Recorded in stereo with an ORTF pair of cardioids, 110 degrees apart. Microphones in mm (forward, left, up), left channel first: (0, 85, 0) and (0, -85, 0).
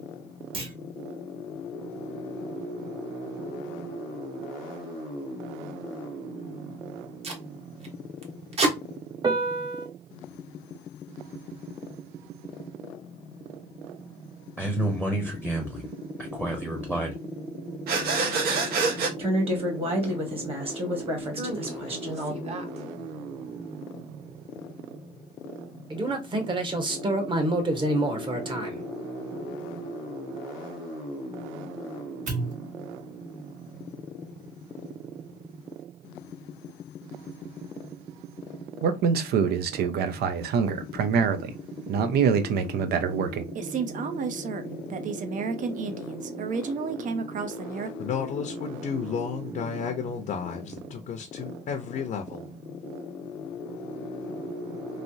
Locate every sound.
0.5 s a clunk: 35° right, 1.8 m
7.2 s tape being pulled: 40° right, 1.2 m
9.2 s a piano: 25° right, 0.6 m
14.6 s a man speaking: 5° right, 0.9 m
17.9 s breathing: 70° right, 1.1 m
19.2 s a woman speaking: 35° right, 1.8 m
21.3 s a woman speaking: 40° right, 1.3 m
25.9 s a man speaking: 30° right, 1.1 m
32.3 s a pop: 50° right, 1.3 m
38.8 s a man speaking: 70° right, 0.7 m
43.5 s a woman speaking: 50° right, 0.7 m
48.0 s a man speaking: 50° left, 0.6 m